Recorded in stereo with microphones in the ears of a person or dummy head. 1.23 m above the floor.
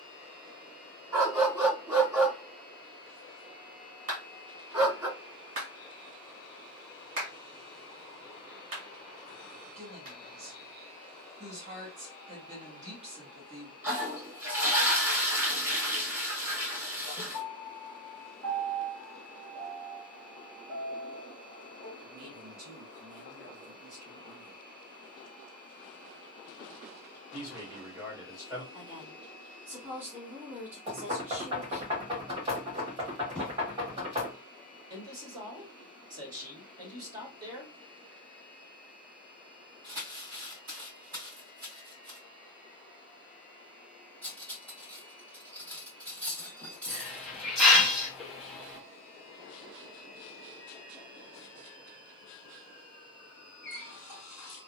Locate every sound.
1.1 s a dog barking: 20° right (ahead or behind), 2.5 m
4.1 s a clap: 45° right (ahead or behind), 1.6 m
9.8 s a woman speaking: 35° right (ahead or behind), 1.8 m
13.8 s a toilet flushing: 10° right (ahead or behind), 0.8 m
17.3 s a piano: 50° right (ahead or behind), 1.8 m
22.0 s a man speaking: 50° right (ahead or behind), 1.4 m
27.3 s a man speaking: 20° right (ahead or behind), 2 m
28.7 s a woman speaking: 15° right (ahead or behind), 1.0 m
30.9 s knocking: 35° right (ahead or behind), 1.6 m
33.4 s an explosion: 5° right (ahead or behind), 2 m
34.9 s a man speaking: 25° right (ahead or behind), 1.5 m
39.8 s crumpling: 35° right (ahead or behind), 2 m
44.2 s cutlery clinking: 5° left (ahead or behind), 1.6 m
46.9 s a hiss: 5° right (ahead or behind), 0.9 m
53.6 s a running tap: 5° left (ahead or behind), 1.1 m